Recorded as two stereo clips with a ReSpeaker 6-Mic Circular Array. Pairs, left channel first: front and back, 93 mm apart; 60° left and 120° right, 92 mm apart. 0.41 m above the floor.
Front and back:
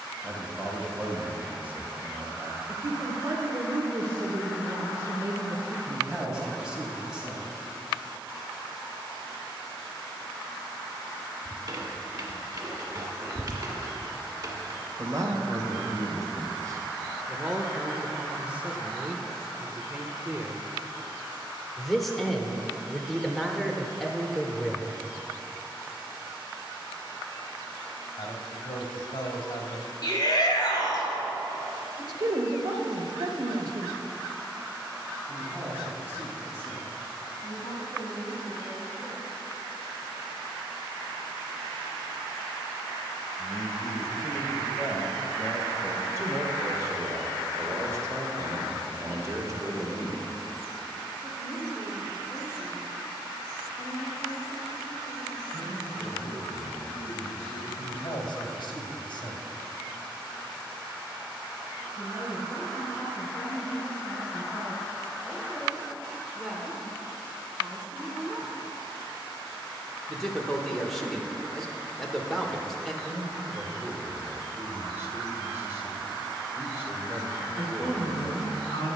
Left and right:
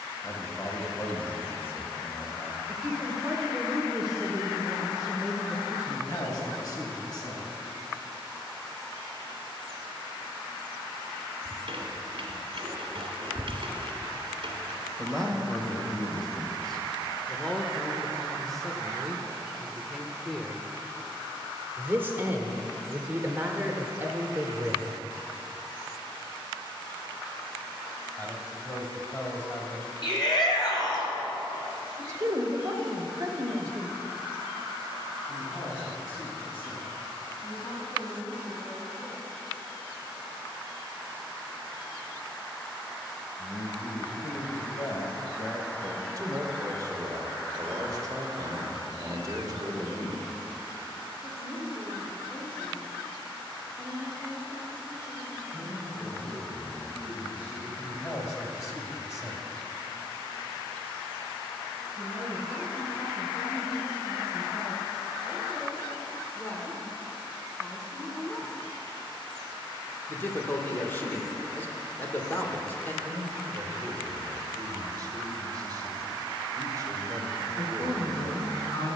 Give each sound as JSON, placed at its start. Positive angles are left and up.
{"t": 0.2, "sound": "a man speaking", "azimuth_deg": 115, "distance_m": 2.0}
{"t": 2.7, "sound": "a woman speaking", "azimuth_deg": 170, "distance_m": 1.1}
{"t": 5.9, "sound": "a man speaking", "azimuth_deg": 100, "distance_m": 3.0}
{"t": 11.4, "sound": "a squeak", "azimuth_deg": -140, "distance_m": 1.4}
{"t": 15.0, "sound": "a man speaking", "azimuth_deg": 145, "distance_m": 1.6}
{"t": 17.3, "sound": "a man speaking", "azimuth_deg": 140, "distance_m": 0.8}
{"t": 21.8, "sound": "a man speaking", "azimuth_deg": -85, "distance_m": 1.1}
{"t": 28.2, "sound": "a man speaking", "azimuth_deg": -5, "distance_m": 1.7}
{"t": 30.0, "sound": "a shout", "azimuth_deg": 35, "distance_m": 2.5}
{"t": 32.0, "sound": "a man speaking", "azimuth_deg": -165, "distance_m": 1.2}
{"t": 35.3, "sound": "a man speaking", "azimuth_deg": 65, "distance_m": 3.5}
{"t": 37.4, "sound": "a woman speaking", "azimuth_deg": 25, "distance_m": 3.5}
{"t": 43.4, "sound": "a man speaking", "azimuth_deg": 50, "distance_m": 1.4}
{"t": 46.1, "sound": "a man speaking", "azimuth_deg": -145, "distance_m": 1.2}
{"t": 51.2, "sound": "a woman speaking", "azimuth_deg": 5, "distance_m": 1.5}
{"t": 55.5, "sound": "a man speaking", "azimuth_deg": 60, "distance_m": 4.0}
{"t": 57.8, "sound": "a man speaking", "azimuth_deg": 5, "distance_m": 1.9}
{"t": 62.0, "sound": "a woman speaking", "azimuth_deg": 85, "distance_m": 4.0}
{"t": 66.3, "sound": "a woman speaking", "azimuth_deg": 100, "distance_m": 1.0}
{"t": 70.1, "sound": "a man speaking", "azimuth_deg": 85, "distance_m": 1.1}
{"t": 73.0, "sound": "a man speaking", "azimuth_deg": -135, "distance_m": 1.5}
{"t": 77.6, "sound": "a woman speaking", "azimuth_deg": 25, "distance_m": 3.0}